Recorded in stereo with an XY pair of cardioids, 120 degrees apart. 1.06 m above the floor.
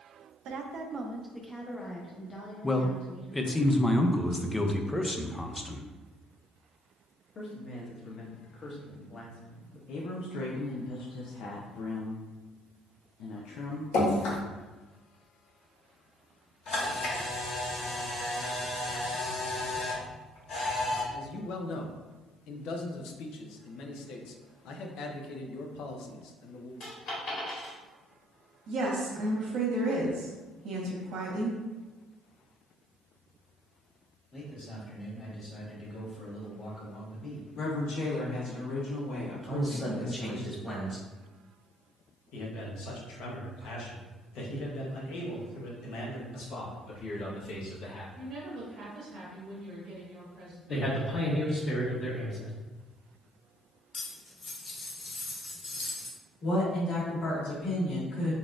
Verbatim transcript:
But at that moment, the cab arrived and Dahlia... Well, it seems my uncle is the guilty person, Houston. First advances for men cursing and blasphemy. Abrams straightened and touched his hat, brim, and a trim... As you well know, in dozens of speeches in many states, I have advocated your policies and the rules. Yes, I'm afraid there is, he answered quietly. Late this afternoon, I decided to go for a little walk along the beach. Reverend Shaler has an original way of told suddenly changed his plans. He had been in such a tremor of passion that he had been unable to demand a spot appeared on the face of the hat. You never looked half as happy when you were getting your present. They had the pioneer spirit of their ancestors. What, in Doctor Barton's opinion, could have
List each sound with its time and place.
0.5 s a woman speaking: 70° right, 0.7 m; by 3.6 s 35° left, 1.9 m
2.6 s a man speaking: 10° left, 0.5 m
7.3 s a man speaking: 40° left, 1.2 m
9.9 s a man speaking: 65° left, 0.5 m
13.9 s dripping: 70° left, 1.5 m
16.7 s a camera shutter: 55° left, 1.2 m
21.1 s a man speaking: 65° left, 0.6 m
26.8 s a dropped coin: 55° left, 1.9 m
28.7 s a woman speaking: 55° right, 1.2 m
34.3 s a man speaking: 45° left, 1.7 m
37.5 s a woman speaking: 65° left, 1.7 m
39.4 s a man speaking: 10° left, 1.3 m
42.3 s a man speaking: 70° left, 1.1 m
46.3 s a man speaking: 65° left, 1.5 m
48.2 s a woman speaking: 50° right, 1.1 m
50.7 s a man speaking: 50° left, 1.5 m
53.9 s cutlery clinking: 40° left, 0.7 m
56.4 s a woman speaking: 55° left, 1.9 m